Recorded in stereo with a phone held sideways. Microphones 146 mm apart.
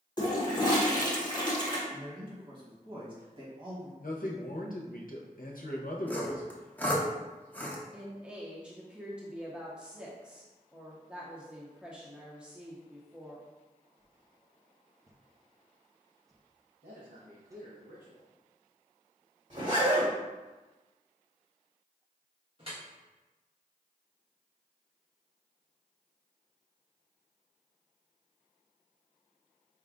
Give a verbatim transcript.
In my intercourse with boys, they all... Nothing warranted me to answer him otherwise. In age, it appeared to be about six, or that was the impression I received before. That is not made clear in the ritual.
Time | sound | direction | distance
0.2 | a toilet flushing | 30° left (ahead or behind) | 1.0 m
1.9 | a man speaking | 35° right (ahead or behind) | 1.4 m
4.0 | a man speaking | 75° left (ahead or behind) | 0.7 m
6.1 | sawing | 10° left (ahead or behind) | 0.7 m
7.9 | a woman speaking | 5° right (ahead or behind) | 0.7 m
14.0 | a whoosh | 20° right (ahead or behind) | 0.6 m
16.8 | a man speaking | 75° right (ahead or behind) | 0.8 m
19.5 | a zipper | 55° right (ahead or behind) | 1.8 m
22.6 | dripping | 40° right (ahead or behind) | 1.0 m